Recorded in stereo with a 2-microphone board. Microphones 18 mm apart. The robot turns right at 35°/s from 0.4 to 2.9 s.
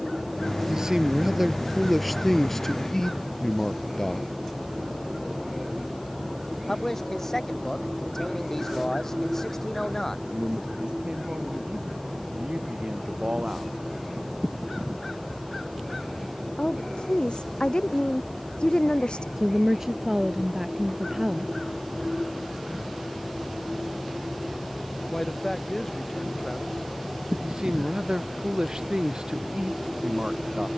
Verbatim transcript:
"They seem rather foolish things to eat," remarked Dot. He published his second book containing these laws in sixteen oh nine. And when the police came home in the evening, Maria began to bawl out. "Oh, please, I didn't mean, you didn't understand." So the merchant followed him back into the palace. "Why, the fact is," returned Travis, "they seem rather foolish things to eat," remarked Dot.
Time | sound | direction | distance
0.7 | a man speaking | 45° right | ?
6.7 | a man speaking | 25° left (ahead or behind) | ?
10.3 | a man speaking | 80° right | ?
16.6 | a woman speaking | 75° left (ahead or behind) | ?
19.4 | a woman speaking | 25° right (ahead or behind) | ?
25.1 | a man speaking | 25° left (ahead or behind) | ?
27.4 | a man speaking | 50° right (ahead or behind) | ?